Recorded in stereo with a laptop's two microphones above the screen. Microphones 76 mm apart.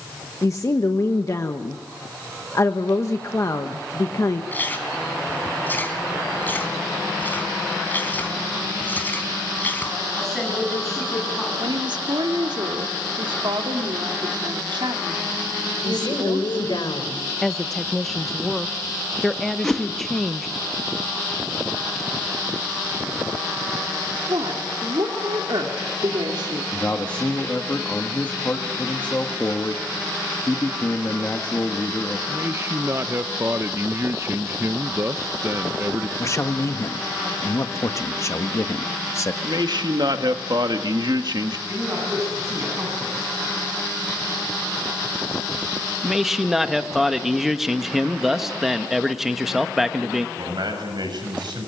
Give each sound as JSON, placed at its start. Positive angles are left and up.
{"t": 0.4, "sound": "a woman speaking", "side_deg": 40, "distance_m": 1.1}
{"t": 4.5, "sound": "chewing", "side_deg": 25, "distance_m": 3.5}
{"t": 10.2, "sound": "a man speaking", "side_deg": 0, "distance_m": 9.0}
{"t": 11.6, "sound": "a woman speaking", "side_deg": -80, "distance_m": 2.0}
{"t": 15.8, "sound": "a woman speaking", "side_deg": 70, "distance_m": 3.5}
{"t": 17.4, "sound": "a woman speaking", "side_deg": 5, "distance_m": 0.6}
{"t": 19.6, "sound": "a whoosh", "side_deg": 5, "distance_m": 1.8}
{"t": 24.3, "sound": "a woman speaking", "side_deg": -75, "distance_m": 3.0}
{"t": 26.7, "sound": "a man speaking", "side_deg": 25, "distance_m": 1.4}
{"t": 32.3, "sound": "a man speaking", "side_deg": -35, "distance_m": 0.5}
{"t": 36.2, "sound": "a man speaking", "side_deg": 40, "distance_m": 1.4}
{"t": 39.4, "sound": "a man speaking", "side_deg": -60, "distance_m": 1.6}
{"t": 41.7, "sound": "a man speaking", "side_deg": -40, "distance_m": 8.5}
{"t": 46.0, "sound": "a man speaking", "side_deg": -5, "distance_m": 0.9}
{"t": 50.4, "sound": "a man speaking", "side_deg": -70, "distance_m": 7.0}